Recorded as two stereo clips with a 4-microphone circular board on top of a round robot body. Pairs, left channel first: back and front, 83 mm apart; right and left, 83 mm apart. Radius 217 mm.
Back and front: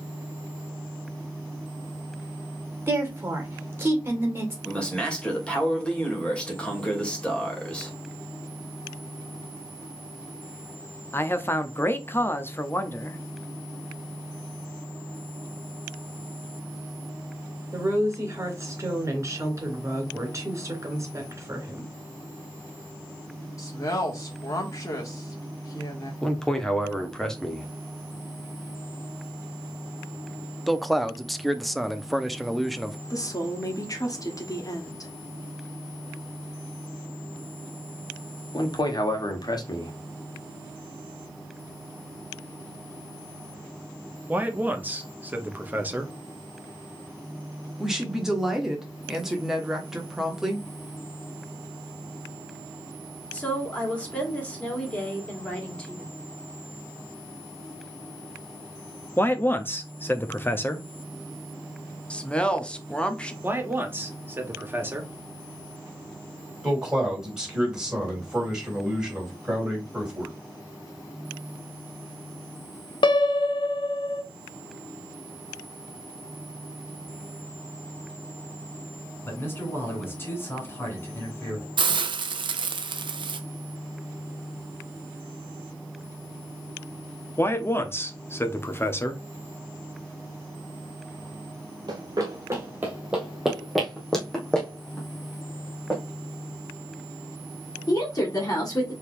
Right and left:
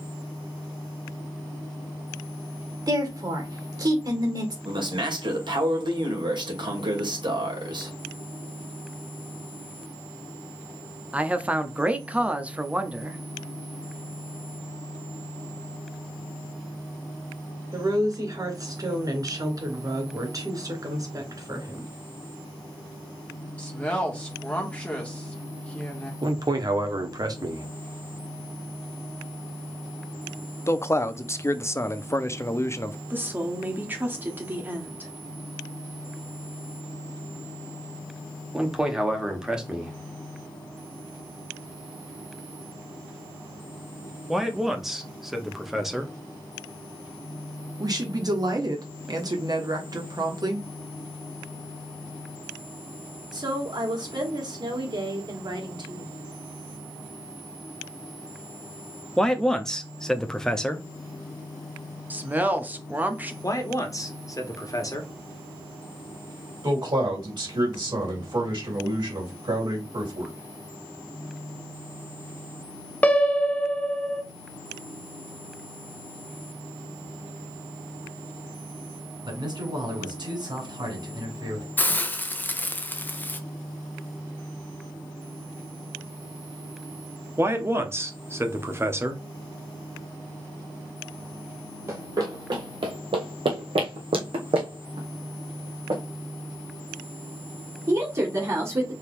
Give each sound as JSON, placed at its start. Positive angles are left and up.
{"t": 2.9, "sound": "a woman speaking", "azimuth_deg": 60, "distance_m": 2.5}
{"t": 4.7, "sound": "a man speaking", "azimuth_deg": 100, "distance_m": 2.5}
{"t": 11.1, "sound": "a man speaking", "azimuth_deg": 150, "distance_m": 1.0}
{"t": 17.7, "sound": "a woman speaking", "azimuth_deg": 50, "distance_m": 3.0}
{"t": 23.6, "sound": "a woman speaking", "azimuth_deg": -155, "distance_m": 1.8}
{"t": 26.2, "sound": "a man speaking", "azimuth_deg": 95, "distance_m": 1.4}
{"t": 30.7, "sound": "a man speaking", "azimuth_deg": -90, "distance_m": 0.9}
{"t": 33.1, "sound": "a woman speaking", "azimuth_deg": 150, "distance_m": 1.9}
{"t": 38.5, "sound": "a man speaking", "azimuth_deg": 170, "distance_m": 1.7}
{"t": 44.3, "sound": "a man speaking", "azimuth_deg": 10, "distance_m": 1.3}
{"t": 47.8, "sound": "a woman speaking", "azimuth_deg": 85, "distance_m": 1.5}
{"t": 53.3, "sound": "a woman speaking", "azimuth_deg": 105, "distance_m": 3.0}
{"t": 59.2, "sound": "a man speaking", "azimuth_deg": -165, "distance_m": 1.0}
{"t": 62.1, "sound": "a woman speaking", "azimuth_deg": 120, "distance_m": 1.2}
{"t": 63.4, "sound": "a man speaking", "azimuth_deg": -55, "distance_m": 1.8}
{"t": 66.6, "sound": "a man speaking", "azimuth_deg": 80, "distance_m": 3.0}
{"t": 73.0, "sound": "a piano", "azimuth_deg": -160, "distance_m": 0.9}
{"t": 79.2, "sound": "a man speaking", "azimuth_deg": 115, "distance_m": 3.0}
{"t": 81.8, "sound": "a hiss", "azimuth_deg": -20, "distance_m": 0.6}
{"t": 87.4, "sound": "a man speaking", "azimuth_deg": 135, "distance_m": 1.3}
{"t": 91.9, "sound": "running footsteps", "azimuth_deg": 35, "distance_m": 0.8}
{"t": 97.9, "sound": "a woman speaking", "azimuth_deg": 130, "distance_m": 2.0}